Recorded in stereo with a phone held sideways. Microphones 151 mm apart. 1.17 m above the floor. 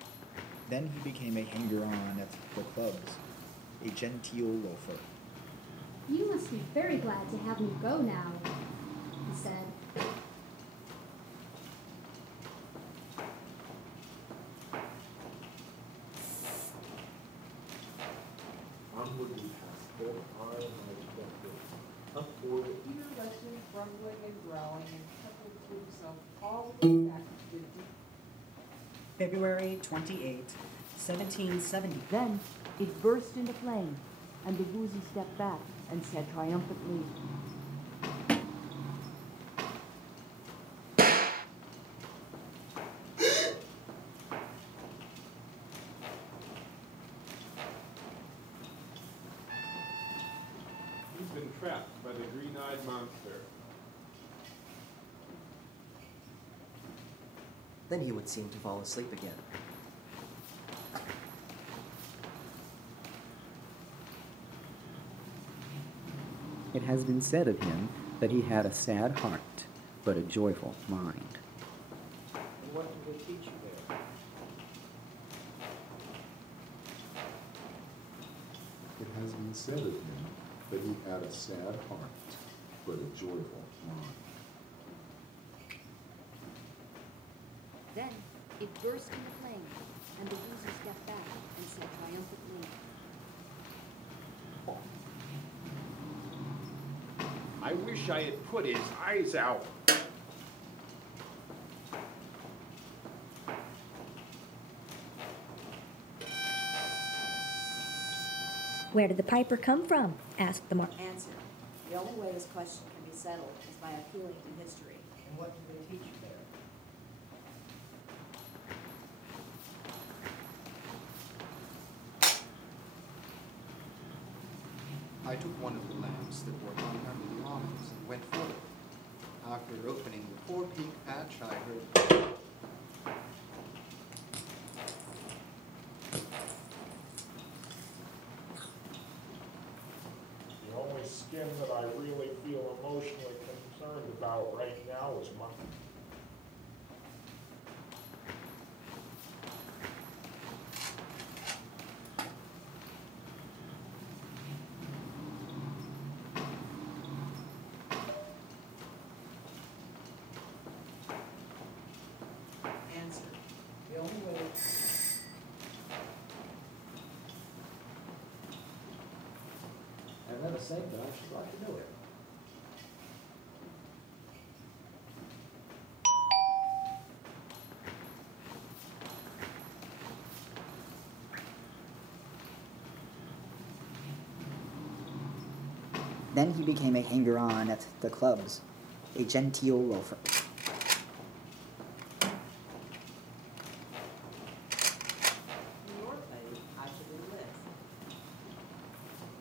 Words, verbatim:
Then he became a hanger-on at the clubs, a genteel loafer. You must be very glad to have me go now, he said. Onward we passed both high and high upward. Peter listened, grumbling and growling, and chuckled to himself all the way back to the deep. February twenty-eighth, seventeen seventy. Then it burst into flame, and the Woozy stepped back and said triumphantly, "You've been trapped by the green-eyed monster." Then he would seem to fall asleep again. It has been said of him that he had a sad heart, but a joyful mind. And what did they teach you there? It has been said of him that he had a sad heart, but a joyful mind. Then it burst into flame, and the Woozy stepped back and said triumphantly, "I wish I had put his eyes out." "Where did the piper come from?" asked the Mark. Answer. The only way this question can be settled is by appealing to history. And what did they teach you there? I took one of the lamps that were hung under the awnings and went forth. After opening the four-peak hatch, I heard... The only skin that I really feel emotionally concerned about right now is mine. The only way... And at the same time, she'd like to know it. Then he became a hanger-on at the clubs, a genteel loafer.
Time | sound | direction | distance
0.7 | a man speaking | 55° left (ahead or behind) | 0.8 m
6.1 | a woman speaking | 85° left | 1.3 m
10.0 | a snare drum | 75° left (ahead or behind) | 6 m
16.2 | a hiss | 5° right (ahead or behind) | 2.5 m
18.9 | a man speaking | 25° right (ahead or behind) | 3.5 m
22.9 | a woman speaking | 45° left (ahead or behind) | 3 m
26.8 | a piano | 30° left (ahead or behind) | 1.2 m
29.2 | a man speaking | 60° left (ahead or behind) | 1.6 m
32.1 | a woman speaking | 15° left (ahead or behind) | 0.8 m
38.3 | a thud | 10° left (ahead or behind) | 0.6 m
41.0 | a gunshot | 75° right (ahead or behind) | 0.8 m
43.2 | a gasp | 60° left (ahead or behind) | 5 m
49.5 | a trumpet | 65° right (ahead or behind) | 1.7 m
51.1 | a man speaking | 10° right (ahead or behind) | 3.5 m
57.9 | a man speaking | 20° left (ahead or behind) | 1.4 m
60.8 | a splash | 20° left (ahead or behind) | 4.5 m
66.7 | a man speaking | 10° right (ahead or behind) | 0.6 m
72.6 | a man speaking | 35° right (ahead or behind) | 3.5 m
79.0 | a man speaking | 30° left (ahead or behind) | 2.5 m
85.7 | a finger snap | 65° left (ahead or behind) | 6 m
88.0 | a woman speaking | 80° right | 1.2 m
94.7 | a pop | 55° left (ahead or behind) | 5.5 m
97.6 | a man speaking | 10° right (ahead or behind) | 2 m
99.9 | a clap | 80° right | 2.0 m
106.2 | a violin | 70° left (ahead or behind) | 4 m
108.9 | a woman speaking | 65° left (ahead or behind) | 0.5 m
111.0 | a woman speaking | 15° right (ahead or behind) | 2.5 m
115.2 | a man speaking | 60° left (ahead or behind) | 6.5 m
122.2 | breaking glass | 65° left (ahead or behind) | 5.5 m
125.2 | a man speaking | 5° left (ahead or behind) | 2.5 m
131.9 | a door slam | 55° left (ahead or behind) | 1.8 m
134.1 | chewing | 15° left (ahead or behind) | 2.5 m
140.6 | a man speaking | 50° left (ahead or behind) | 4 m
145.6 | an explosion | 20° right (ahead or behind) | 3 m
150.7 | a rattle | 65° left (ahead or behind) | 3 m
152.1 | a splash | 40° right (ahead or behind) | 3.5 m
158.1 | dishes clattering | 80° left | 1.1 m
162.9 | a woman speaking | 85° left | 4.5 m
164.5 | a doorbell | 15° left (ahead or behind) | 2.5 m
170.3 | a man speaking | 65° left (ahead or behind) | 2.5 m
176.1 | a doorbell | 55° right (ahead or behind) | 0.8 m
181.3 | dripping | 75° left (ahead or behind) | 5 m
186.3 | a man speaking | 20° right (ahead or behind) | 0.7 m
190.2 | a rattle | 75° right (ahead or behind) | 1.2 m
195.8 | a woman speaking | 35° left (ahead or behind) | 3 m